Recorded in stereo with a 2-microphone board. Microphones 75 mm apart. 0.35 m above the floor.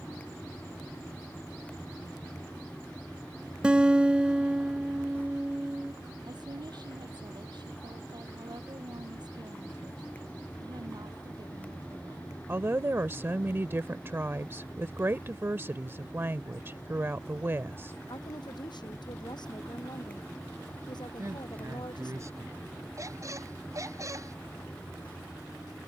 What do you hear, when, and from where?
3.6 s a guitar: 15° right (ahead or behind)
6.2 s a woman speaking: 65° right (ahead or behind)
12.5 s a woman speaking: 35° right (ahead or behind)
18.1 s a woman speaking: 75° left (ahead or behind)
21.2 s a man speaking: 40° right (ahead or behind)
23.0 s a squeak: 45° right (ahead or behind)